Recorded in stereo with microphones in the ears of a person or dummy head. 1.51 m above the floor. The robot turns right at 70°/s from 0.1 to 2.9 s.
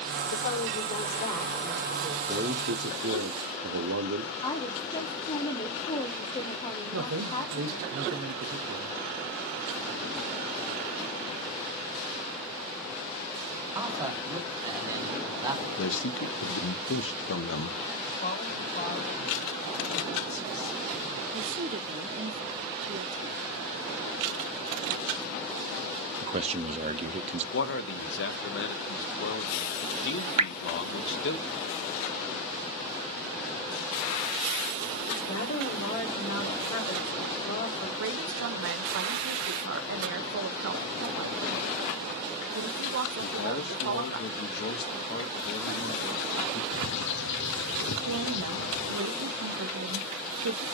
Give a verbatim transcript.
Suppose he does that, why is disappearance of London? I was just trying to make sure he's going to call you. Nothing. He's nothing in particular. Arthur, look at that. Their secret has been pushed from them. The question was argued. It cons- what are these after Mannequin's twelve D and D goggles do? Gather a large amount of feathers which grow up a great strong man climbing through the car, and they are full of color. When he walks up the wall, the color will rejoice the heart of everyone.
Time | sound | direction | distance
0.3 | a woman speaking | 85° left | 3.5 m
2.3 | a man speaking | 150° right | 0.9 m
4.4 | a woman speaking | 25° left (ahead or behind) | 1.2 m
6.9 | a man speaking | 85° right | 1.6 m
13.6 | a man speaking | 15° right (ahead or behind) | 2.5 m
15.8 | a man speaking | 70° left (ahead or behind) | 0.7 m
17.9 | a woman speaking | 45° left (ahead or behind) | 5 m
21.3 | a woman speaking | 35° right (ahead or behind) | 0.9 m
26.2 | a man speaking | 35° right (ahead or behind) | 0.5 m
27.5 | a man speaking | 65° left (ahead or behind) | 1.1 m
30.4 | dripping | 35° right (ahead or behind) | 0.6 m
35.1 | a woman speaking | 70° left (ahead or behind) | 4 m
38.0 | a woman speaking | 60° right (ahead or behind) | 1.0 m
43.2 | a man speaking | 55° left (ahead or behind) | 1.7 m
46.7 | a bird | 60° left (ahead or behind) | 0.7 m
48.1 | a woman speaking | 80° right | 1.1 m